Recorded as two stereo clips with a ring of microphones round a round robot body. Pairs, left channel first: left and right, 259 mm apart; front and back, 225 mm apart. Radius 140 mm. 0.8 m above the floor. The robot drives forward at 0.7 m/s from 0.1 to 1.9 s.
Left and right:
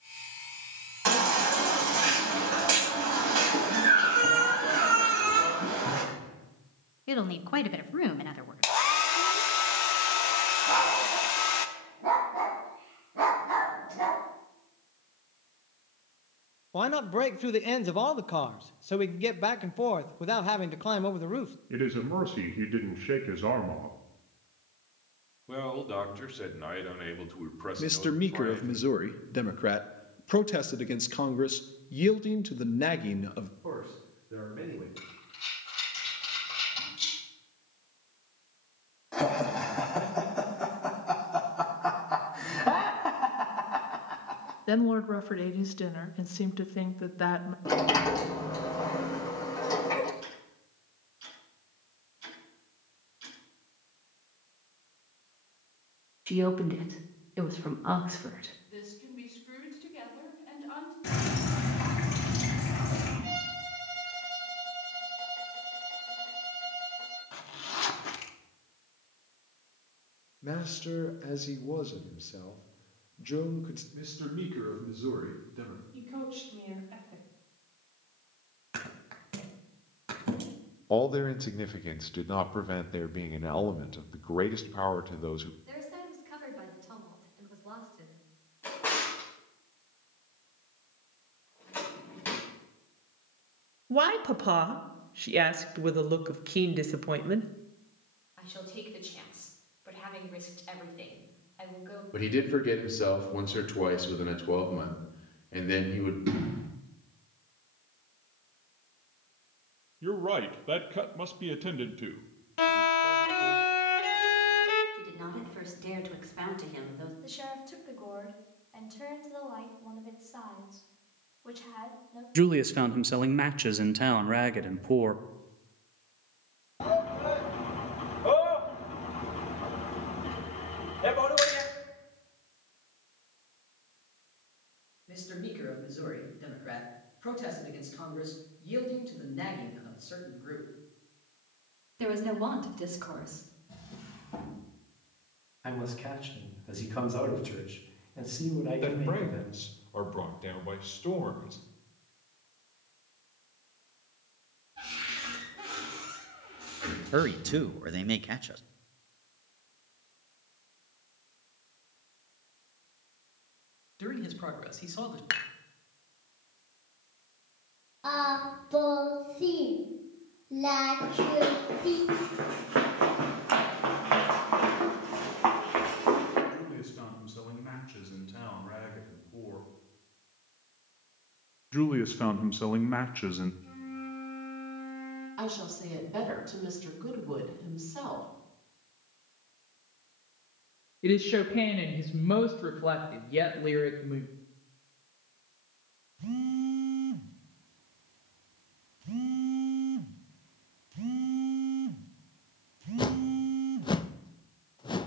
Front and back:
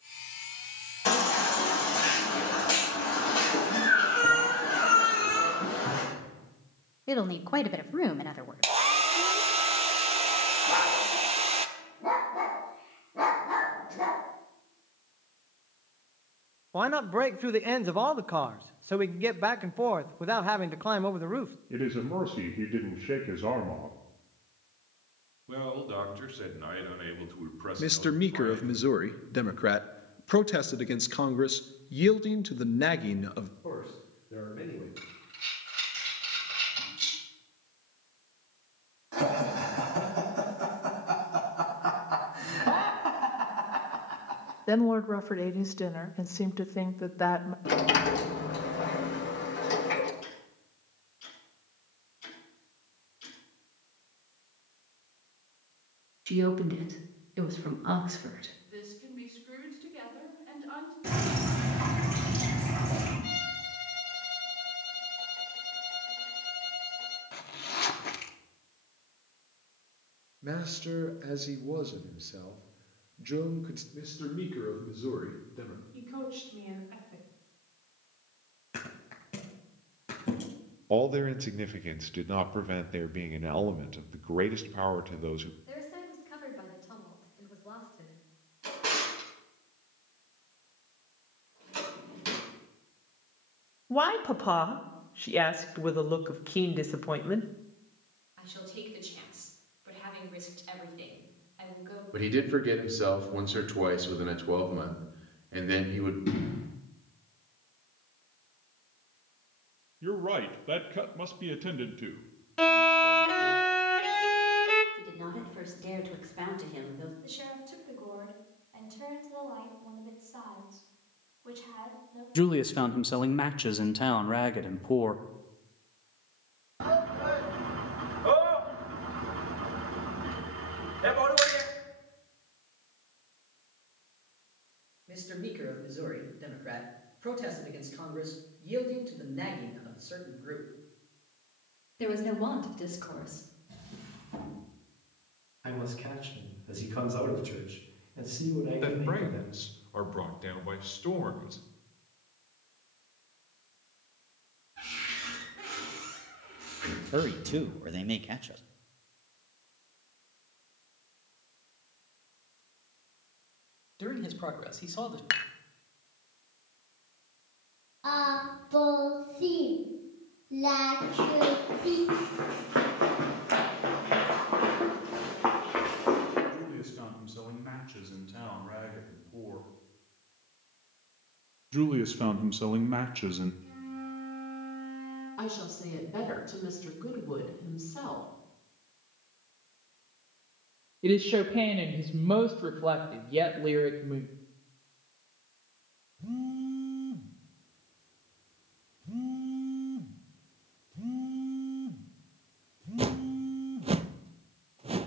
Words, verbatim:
It'll need quite a bit of room, in other words. Why not break through the ends of all the cars so we can get back and forth without having to climb over the roof? It is a mercy he didn't shake his arm off. Well, doctor said Knight, unable to repress... Mister Meeker of Missouri, Democrat, protested against Congress yielding to the nagging of... Of course, there are many ways. Then Lord Rufford ate his dinner and seemed to think that that... She opened it. It was from Oxford. This can be screwed together and un... Master as he was of himself, Joan could... Mister Meeker of Missouri, Democrat. He coached me in ethics. All their insignificance did not prevent there being an element of the greatest power to those who... Their side was covered by the tumult and was lost in it. Why, Papa? She asked with a look of keen disappointment. I shall take the chance, but having risked everything, I will go... But he did forget himself once or twice within a twelve-month, and then he would... You're right. That cut must be attended to. She did not at first dare to expound to him of those... The sheriff took the gourd and turned to the light one of its sides, which had no... Julius found him selling matches in town, ragged and poor. Mister Meeker of Missouri, Democrat, protested against Congress yielding to the nagging of a certain group. There was no want of discourse. I must catch him as he comes out of church and see what I can make of him. That are brought down by storms. Hurry, too, or they may catch us. During his progress, he saw the... Apple Julius found him selling matches in town, ragged and poor. Julius found him selling matches in... I shall say it better to Mister Goodwood himself. It is Chopin in his most reflective yet lyric mood.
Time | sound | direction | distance
1.1 | a baby crying | 65° right | 3.5 m
7.1 | a woman speaking | 75° left | 1.0 m
8.6 | a hair dryer | 115° left | 1.0 m
10.7 | a dog barking | 90° right | 6.5 m
16.7 | a man speaking | 110° left | 0.5 m
21.7 | a man speaking | 115° right | 1.0 m
25.5 | a man speaking | straight behind | 2 m
27.8 | a man speaking | 35° left | 0.7 m
33.6 | a man speaking | 55° right | 3 m
35.0 | breathing | 160° left | 8.5 m
39.1 | laughter | 175° left | 2 m
44.7 | a woman speaking | 75° left | 1.0 m
47.6 | a sliding door | 15° left | 1.6 m
50.2 | ticking | 60° right | 8 m
56.3 | a woman speaking | 170° right | 1.4 m
58.6 | a woman speaking | 155° left | 8.5 m
61.0 | dripping | 130° left | 8.5 m
63.2 | a violin | 20° right | 4 m
67.3 | a zipper | 45° left | 1.1 m
70.4 | a man speaking | 145° left | 1.6 m
73.9 | a man speaking | 75° right | 2 m
75.9 | a woman speaking | 155° right | 5.5 m
78.7 | a thud | 65° right | 2 m
80.9 | a man speaking | 155° left | 0.8 m
85.7 | a woman speaking | 75° right | 7 m
88.6 | a drawer | 170° left | 3.5 m
93.9 | a woman speaking | 75° right | 1.0 m
98.4 | a woman speaking | 175° left | 5.5 m
102.1 | a man speaking | 150° left | 2.5 m
106.3 | an explosion | 65° right | 8 m
110.0 | a man speaking | 145° right | 1.1 m
112.6 | a violin | 85° left | 1.1 m
114.9 | a woman speaking | 115° right | 4 m
117.2 | a woman speaking | straight behind | 6 m
122.3 | a man speaking | 55° right | 0.5 m
126.8 | a shout | 155° left | 1.6 m
131.4 | chewing | 170° left | 1.7 m
135.1 | a man speaking | 135° left | 9.5 m
142.0 | a woman speaking | 60° right | 3.5 m
143.7 | a drawer | 165° left | 6.5 m
145.6 | a man speaking | straight behind | 5.5 m
148.8 | a man speaking | 25° left | 2 m
154.8 | a cupboard door | 160° right | 5 m
157.1 | a man speaking | 125° right | 0.5 m
164.0 | a man speaking | 65° left | 2.5 m
165.3 | dishes clattering | 40° left | 0.8 m
168.0 | singing | 175° right | 6.5 m
171.0 | running footsteps | 150° right | 3.5 m
176.5 | a man speaking | 140° left | 3 m
181.7 | a man speaking | 165° left | 0.7 m
183.6 | a flute | 140° left | 9 m
185.4 | a woman speaking | 80° right | 8.5 m
191.0 | a woman speaking | 120° left | 1.0 m
196.2 | a phone buzzing | 100° right | 0.6 m
203.0 | a whoosh | 145° left | 0.5 m